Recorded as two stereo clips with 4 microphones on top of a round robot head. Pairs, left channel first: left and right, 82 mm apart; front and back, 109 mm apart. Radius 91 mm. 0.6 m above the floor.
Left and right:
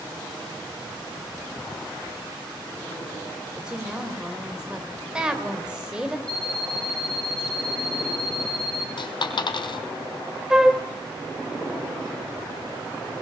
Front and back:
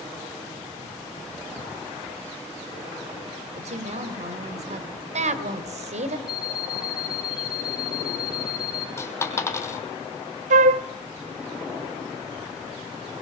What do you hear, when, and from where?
3.5 s a woman speaking: 170° right, 2.5 m
6.3 s an alarm clock: 55° right, 4 m
9.0 s a dropped coin: 65° left, 3.5 m
10.5 s a flute: 175° right, 0.6 m